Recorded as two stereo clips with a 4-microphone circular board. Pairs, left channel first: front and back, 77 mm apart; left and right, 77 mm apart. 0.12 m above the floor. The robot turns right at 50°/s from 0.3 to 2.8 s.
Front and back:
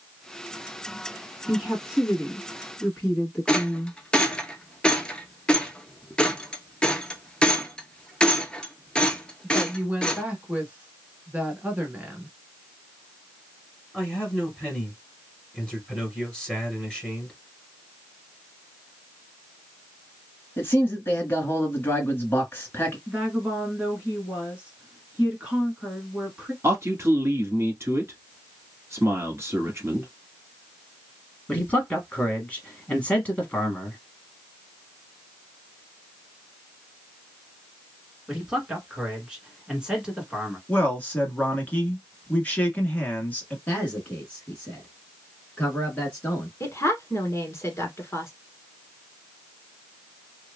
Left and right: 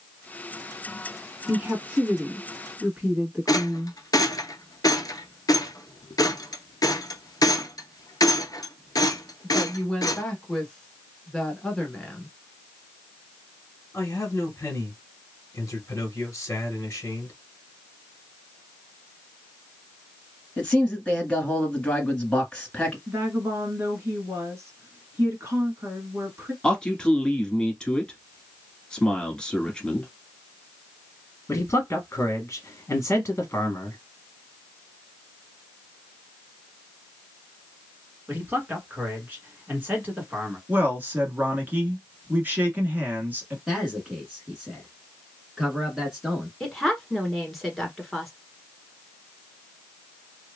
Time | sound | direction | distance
1.5 | a woman speaking | 135° right | 1.2 m
3.5 | a rattle | 75° left | 0.6 m
9.4 | a woman speaking | 155° left | 1.2 m
13.9 | a man speaking | 90° left | 1.4 m
20.6 | a man speaking | 30° left | 1.5 m
23.1 | a woman speaking | 115° right | 1.7 m
26.6 | a man speaking | 160° left | 1.4 m
31.5 | a man speaking | 65° left | 1.4 m
38.3 | a man speaking | 115° right | 1.6 m
40.7 | a man speaking | 50° right | 1.2 m
43.7 | a man speaking | 10° right | 1.2 m
46.6 | a woman speaking | straight ahead | 1.3 m